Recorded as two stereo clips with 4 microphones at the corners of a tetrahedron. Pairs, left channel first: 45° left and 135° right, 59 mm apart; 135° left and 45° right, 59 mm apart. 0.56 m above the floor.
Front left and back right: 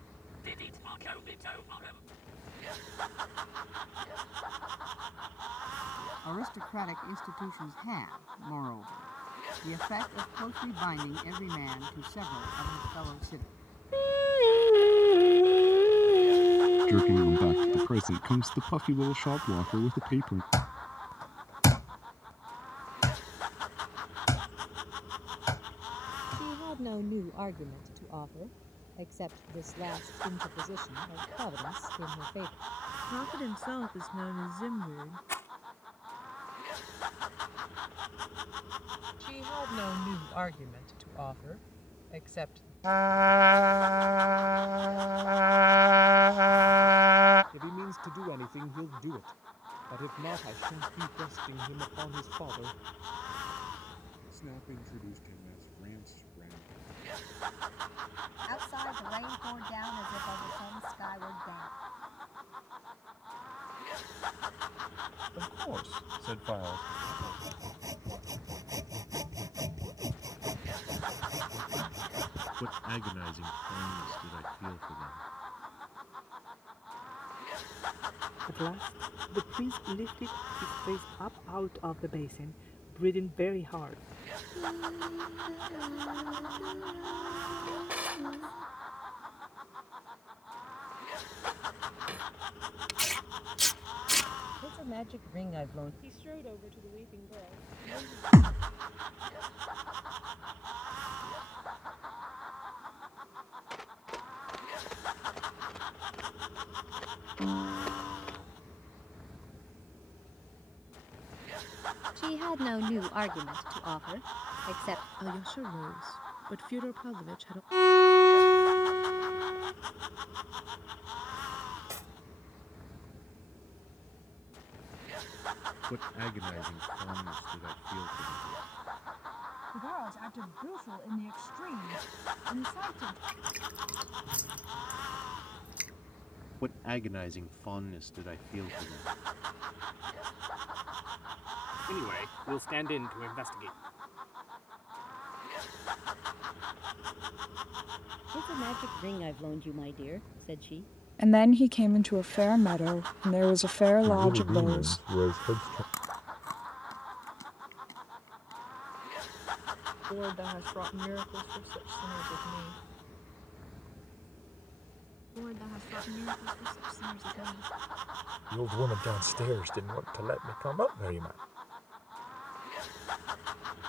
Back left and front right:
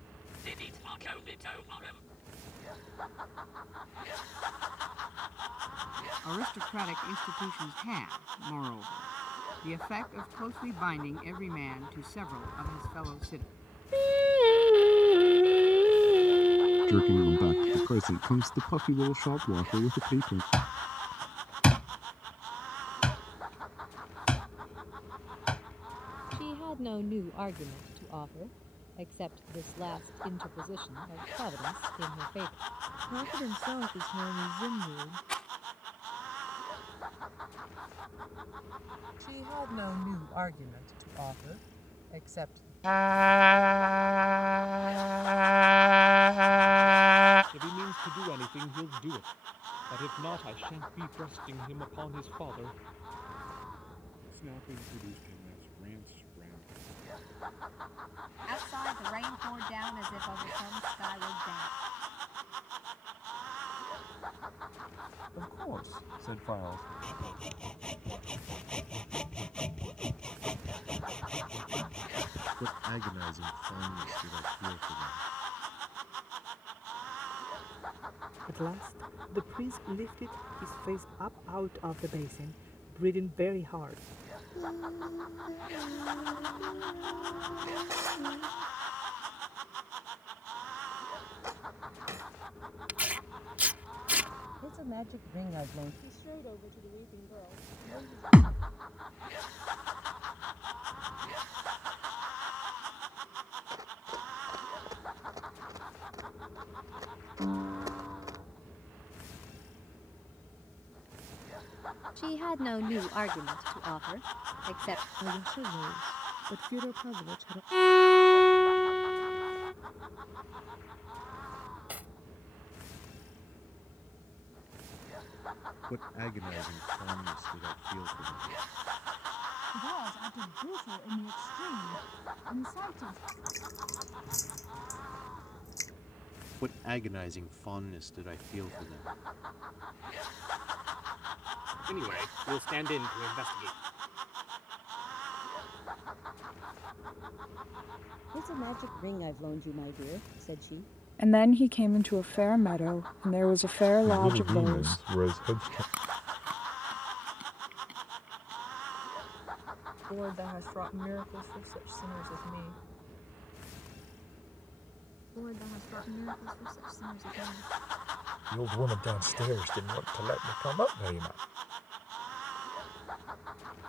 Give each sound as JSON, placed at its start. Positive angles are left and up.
{"t": 0.4, "sound": "whispering", "azimuth_deg": 55}
{"t": 6.2, "sound": "a man speaking", "azimuth_deg": 45}
{"t": 12.4, "sound": "tapping", "azimuth_deg": 20}
{"t": 13.9, "sound": "singing", "azimuth_deg": 15}
{"t": 16.9, "sound": "a man speaking", "azimuth_deg": 125}
{"t": 20.5, "sound": "an alarm clock", "azimuth_deg": 65}
{"t": 26.3, "sound": "a woman speaking", "azimuth_deg": -110}
{"t": 33.0, "sound": "a woman speaking", "azimuth_deg": -35}
{"t": 35.3, "sound": "a rattle", "azimuth_deg": 65}
{"t": 39.2, "sound": "a woman speaking", "azimuth_deg": -25}
{"t": 42.8, "sound": "a trumpet", "azimuth_deg": -120}
{"t": 47.5, "sound": "a man speaking", "azimuth_deg": -115}
{"t": 54.3, "sound": "a man speaking", "azimuth_deg": 15}
{"t": 58.5, "sound": "a woman speaking", "azimuth_deg": 35}
{"t": 65.4, "sound": "a man speaking", "azimuth_deg": 140}
{"t": 67.0, "sound": "sawing", "azimuth_deg": -150}
{"t": 72.6, "sound": "a man speaking", "azimuth_deg": -25}
{"t": 78.5, "sound": "a man speaking", "azimuth_deg": -10}
{"t": 84.5, "sound": "singing", "azimuth_deg": 135}
{"t": 87.7, "sound": "a drawer", "azimuth_deg": -75}
{"t": 92.9, "sound": "tearing paper", "azimuth_deg": -35}
{"t": 94.6, "sound": "a woman speaking", "azimuth_deg": -35}
{"t": 96.0, "sound": "a woman speaking", "azimuth_deg": 150}
{"t": 98.3, "sound": "a thud", "azimuth_deg": -110}
{"t": 103.7, "sound": "running footsteps", "azimuth_deg": -50}
{"t": 107.4, "sound": "a piano", "azimuth_deg": -70}
{"t": 112.2, "sound": "a woman speaking", "azimuth_deg": 175}
{"t": 115.2, "sound": "a woman speaking", "azimuth_deg": -40}
{"t": 117.7, "sound": "a violin", "azimuth_deg": -140}
{"t": 121.9, "sound": "cutlery clinking", "azimuth_deg": -105}
{"t": 125.9, "sound": "a man speaking", "azimuth_deg": 105}
{"t": 129.7, "sound": "a woman speaking", "azimuth_deg": 125}
{"t": 133.3, "sound": "dripping", "azimuth_deg": 160}
{"t": 136.6, "sound": "a man speaking", "azimuth_deg": 35}
{"t": 141.9, "sound": "a man speaking", "azimuth_deg": 5}
{"t": 148.3, "sound": "a woman speaking", "azimuth_deg": 110}
{"t": 151.2, "sound": "a woman speaking", "azimuth_deg": 120}
{"t": 154.1, "sound": "a man speaking", "azimuth_deg": 55}
{"t": 155.9, "sound": "chewing", "azimuth_deg": 20}
{"t": 160.1, "sound": "a woman speaking", "azimuth_deg": -80}
{"t": 165.3, "sound": "a woman speaking", "azimuth_deg": 130}
{"t": 168.5, "sound": "a man speaking", "azimuth_deg": 180}